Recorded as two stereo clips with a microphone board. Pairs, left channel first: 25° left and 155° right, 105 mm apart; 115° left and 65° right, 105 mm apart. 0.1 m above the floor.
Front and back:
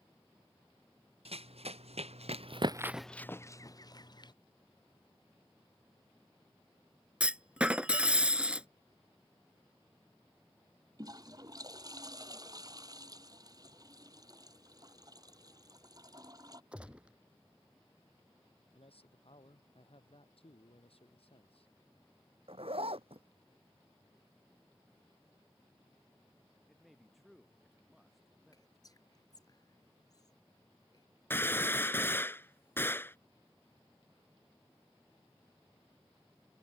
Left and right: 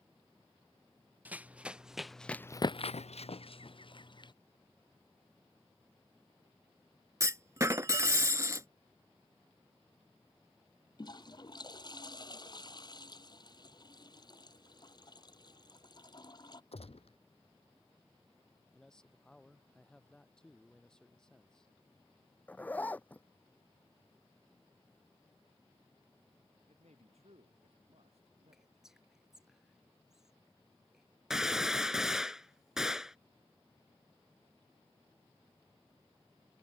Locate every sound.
1.2 s running footsteps: 145° right; by 4.3 s 70° left
7.2 s a clunk: 90° right
11.0 s a toilet flushing: 155° left
16.7 s a gunshot: 125° left
18.7 s a man speaking: 30° left
22.5 s a zipper: 175° right
26.7 s a man speaking: 70° right
28.5 s whispering: 15° left
31.3 s a gunshot: 10° left